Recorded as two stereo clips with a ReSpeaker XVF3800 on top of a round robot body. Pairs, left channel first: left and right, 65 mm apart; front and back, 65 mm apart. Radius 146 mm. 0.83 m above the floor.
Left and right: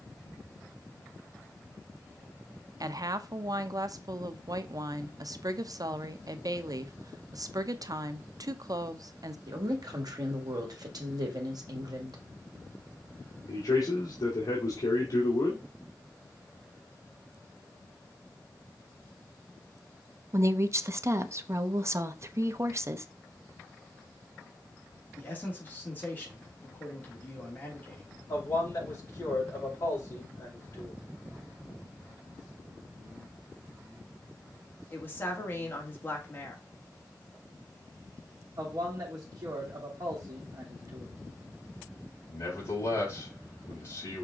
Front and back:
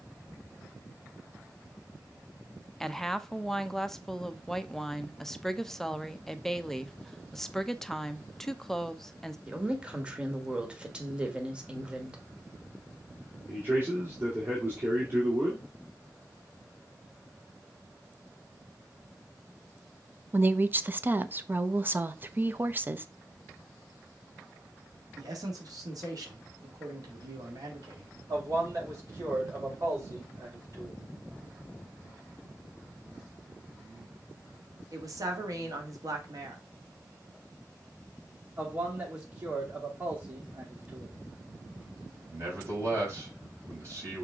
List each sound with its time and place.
2.8 s a woman speaking: 85° right, 0.8 m
9.5 s a woman speaking: 105° right, 2.0 m
13.5 s a man speaking: 125° left, 2 m
20.3 s a woman speaking: 125° right, 0.9 m
25.2 s a man speaking: 155° left, 2.5 m
28.3 s a man speaking: 140° left, 5 m
34.9 s a woman speaking: 150° left, 2.5 m
38.6 s a man speaking: 125° right, 2.5 m
42.3 s a man speaking: 140° left, 5 m